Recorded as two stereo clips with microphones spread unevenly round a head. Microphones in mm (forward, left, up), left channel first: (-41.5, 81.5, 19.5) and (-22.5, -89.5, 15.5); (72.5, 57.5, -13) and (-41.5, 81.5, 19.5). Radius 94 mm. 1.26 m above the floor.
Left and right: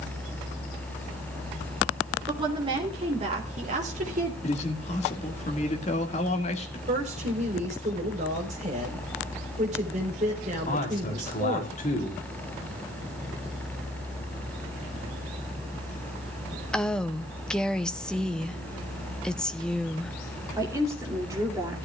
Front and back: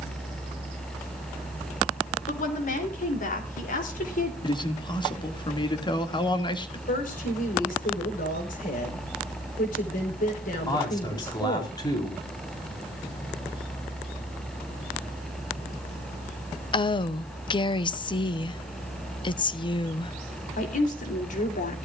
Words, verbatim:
But when the man came back, he asked if he had... It is impossible for me to tell how long I... First, he released the little dog's head, which had been bent down oh, between the spines. Laugh too. Oh, Gary C. It's you. I instantly drew back.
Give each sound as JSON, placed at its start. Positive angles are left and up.
{"t": 2.3, "sound": "a woman speaking", "azimuth_deg": -15, "distance_m": 3.5}
{"t": 4.4, "sound": "a man speaking", "azimuth_deg": 40, "distance_m": 2.0}
{"t": 6.9, "sound": "a woman speaking", "azimuth_deg": -30, "distance_m": 4.0}
{"t": 10.7, "sound": "a man speaking", "azimuth_deg": 40, "distance_m": 4.0}
{"t": 16.7, "sound": "a woman speaking", "azimuth_deg": 10, "distance_m": 0.7}
{"t": 20.6, "sound": "a woman speaking", "azimuth_deg": -10, "distance_m": 3.0}